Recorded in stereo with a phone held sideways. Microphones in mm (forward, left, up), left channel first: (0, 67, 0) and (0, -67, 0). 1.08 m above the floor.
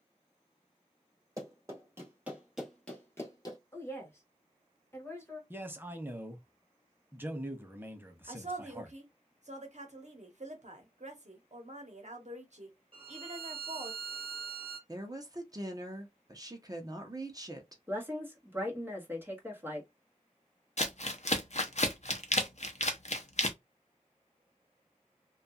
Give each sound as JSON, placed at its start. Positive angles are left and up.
{"t": 1.4, "sound": "running footsteps", "side_deg": -25, "distance_m": 1.9}
{"t": 3.7, "sound": "a woman speaking", "side_deg": 20, "distance_m": 1.3}
{"t": 5.5, "sound": "a man speaking", "side_deg": -15, "distance_m": 0.6}
{"t": 8.3, "sound": "a woman speaking", "side_deg": -60, "distance_m": 0.9}
{"t": 12.9, "sound": "a violin", "side_deg": -40, "distance_m": 1.4}
{"t": 14.9, "sound": "a woman speaking", "side_deg": -25, "distance_m": 0.6}
{"t": 17.9, "sound": "a woman speaking", "side_deg": -15, "distance_m": 1.2}
{"t": 20.8, "sound": "crumpling", "side_deg": 60, "distance_m": 0.5}